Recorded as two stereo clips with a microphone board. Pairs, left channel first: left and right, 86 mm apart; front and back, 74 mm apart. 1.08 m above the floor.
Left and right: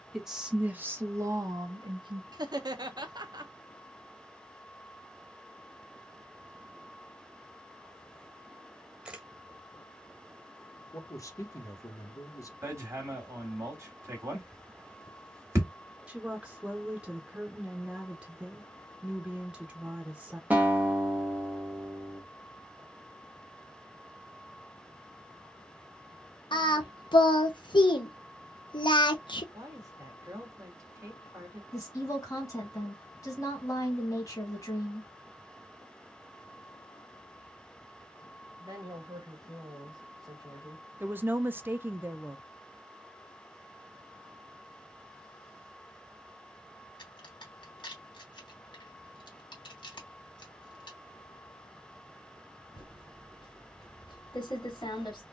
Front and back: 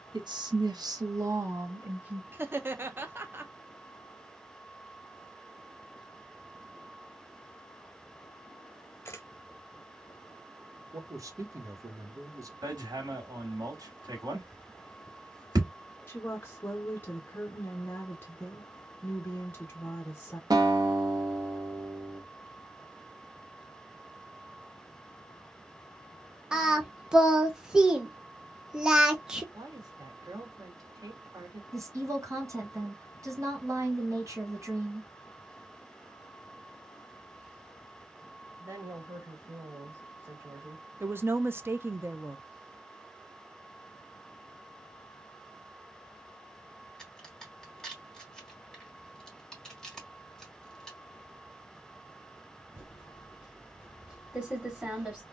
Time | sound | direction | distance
0.1 | a woman speaking | 175° right | 1.3 m
2.3 | laughter | 120° right | 0.7 m
9.1 | a camera shutter | 20° right | 0.8 m
10.9 | a man speaking | 140° left | 1.1 m
12.6 | hammering | 150° right | 1.8 m
16.1 | a woman speaking | 25° right | 0.6 m
20.5 | a guitar | 160° right | 1.2 m
26.5 | singing | 100° left | 0.7 m
29.5 | a woman speaking | 140° right | 1.5 m
31.7 | a woman speaking | 135° left | 1.5 m
38.6 | a woman speaking | 130° right | 1.7 m
41.0 | a woman speaking | 140° right | 0.5 m
47.0 | a crack | 80° left | 1.5 m
52.7 | typing on a keyboard | 105° left | 2.0 m